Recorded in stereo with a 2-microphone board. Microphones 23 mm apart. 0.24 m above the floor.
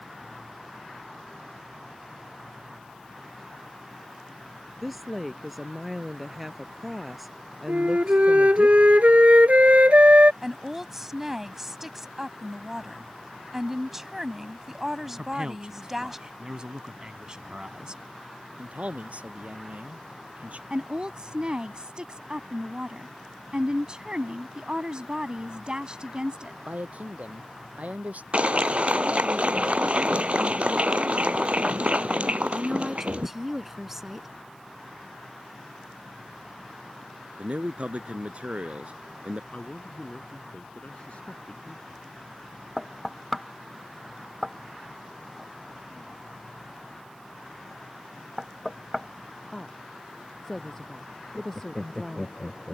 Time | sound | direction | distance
4.8 | a woman speaking | 5° right (ahead or behind) | ?
7.7 | a flute | 75° right (ahead or behind) | ?
10.4 | a woman speaking | 15° right (ahead or behind) | ?
15.2 | a man speaking | 35° right (ahead or behind) | ?
18.6 | a man speaking | 70° right (ahead or behind) | ?
20.7 | a woman speaking | 40° right (ahead or behind) | ?
26.7 | a man speaking | 80° right | ?
28.3 | a clap | 55° right (ahead or behind) | ?
32.5 | a woman speaking | 15° right (ahead or behind) | ?
37.4 | a man speaking | 60° right (ahead or behind) | ?
39.5 | a man speaking | 55° left (ahead or behind) | ?
42.8 | knocking | centre (ahead or behind) | ?
49.5 | a woman speaking | 20° left (ahead or behind) | ?
51.3 | laughter | 40° left (ahead or behind) | ?